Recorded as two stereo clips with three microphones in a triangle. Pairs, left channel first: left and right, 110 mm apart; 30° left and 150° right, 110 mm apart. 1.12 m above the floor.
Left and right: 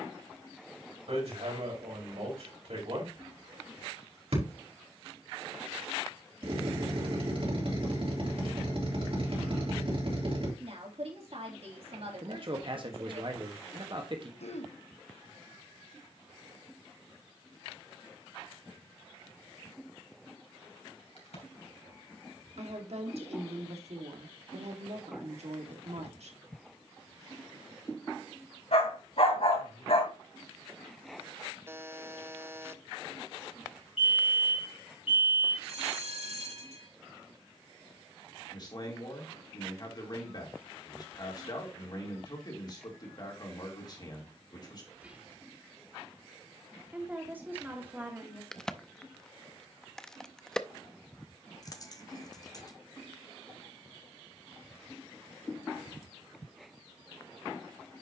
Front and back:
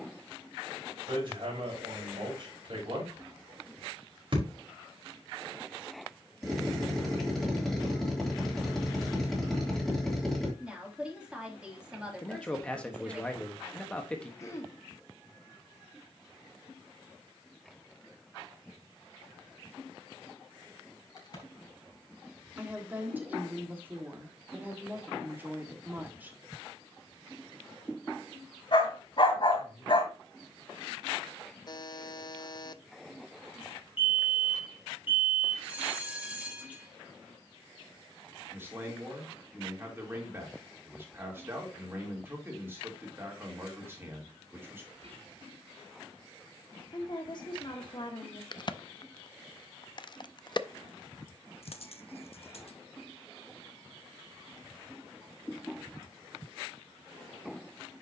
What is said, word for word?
Sledgehammer on mulch, take one. Now, putting aside the some other... The natural passage was wider, about fifty feet. I have been to England before, but have never enjoyed it much. Miss Langmore, you may have the ring back. It was passed out, and Raymond took it and slipped it back on Margaret's hand, which was... And uh, this was not a flattering gift.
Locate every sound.
1.1 s hammering: 110° right, 4.5 m
6.4 s a drill: 60° right, 3 m
10.6 s a woman speaking: 70° right, 3 m
12.2 s a man speaking: 50° right, 1.4 m
14.4 s throat clearing: 90° left, 1.1 m
21.2 s a crack: 80° left, 4.5 m
22.6 s a woman speaking: 75° right, 2 m
28.7 s a dog barking: 70° left, 2.5 m
31.7 s a buzzer: 20° right, 0.7 m
34.0 s a fire alarm: 65° left, 4 m
35.6 s a bell: 75° right, 3 m
38.5 s a man speaking: 140° left, 3.5 m
44.9 s whispering: 165° right, 3 m
46.9 s a woman speaking: 15° right, 2 m
48.5 s a crack: 10° left, 0.5 m
51.6 s a dropped coin: 40° left, 1.0 m